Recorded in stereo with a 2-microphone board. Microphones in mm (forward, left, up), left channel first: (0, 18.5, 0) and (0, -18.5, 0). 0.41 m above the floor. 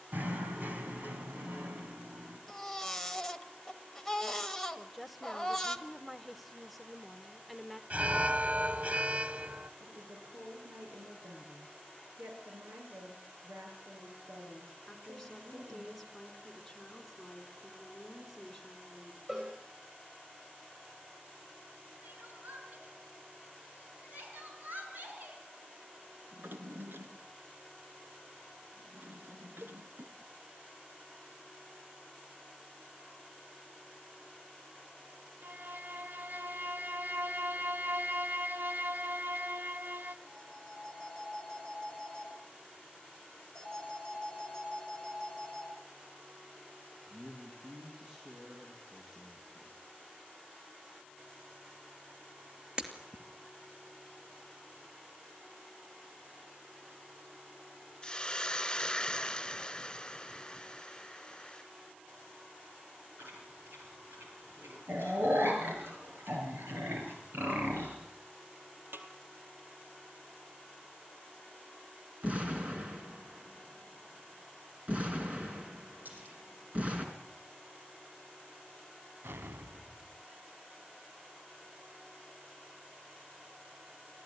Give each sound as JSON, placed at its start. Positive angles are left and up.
{"t": 0.1, "sound": "knocking", "side_deg": -50, "distance_m": 3.0}
{"t": 2.5, "sound": "a baby crying", "side_deg": 10, "distance_m": 1.5}
{"t": 4.8, "sound": "a woman speaking", "side_deg": 0, "distance_m": 0.8}
{"t": 7.9, "sound": "an alarm", "side_deg": -40, "distance_m": 0.7}
{"t": 9.8, "sound": "a woman speaking", "side_deg": -75, "distance_m": 9.0}
{"t": 14.8, "sound": "a woman speaking", "side_deg": 5, "distance_m": 4.0}
{"t": 19.3, "sound": "a cowbell", "side_deg": -20, "distance_m": 9.5}
{"t": 22.0, "sound": "crying", "side_deg": -45, "distance_m": 5.5}
{"t": 26.3, "sound": "a drawer", "side_deg": -65, "distance_m": 2.5}
{"t": 29.6, "sound": "a cowbell", "side_deg": -55, "distance_m": 0.8}
{"t": 35.4, "sound": "a violin", "side_deg": -55, "distance_m": 1.2}
{"t": 40.2, "sound": "a phone ringing", "side_deg": 15, "distance_m": 9.5}
{"t": 47.0, "sound": "a man speaking", "side_deg": -15, "distance_m": 5.0}
{"t": 52.8, "sound": "breaking glass", "side_deg": -25, "distance_m": 2.5}
{"t": 58.0, "sound": "a hiss", "side_deg": 20, "distance_m": 2.0}
{"t": 63.2, "sound": "chewing", "side_deg": -80, "distance_m": 7.0}
{"t": 68.9, "sound": "a snare drum", "side_deg": -85, "distance_m": 2.0}
{"t": 72.2, "sound": "an explosion", "side_deg": -40, "distance_m": 4.0}
{"t": 76.0, "sound": "a splash", "side_deg": -55, "distance_m": 7.5}
{"t": 79.2, "sound": "an explosion", "side_deg": -85, "distance_m": 0.9}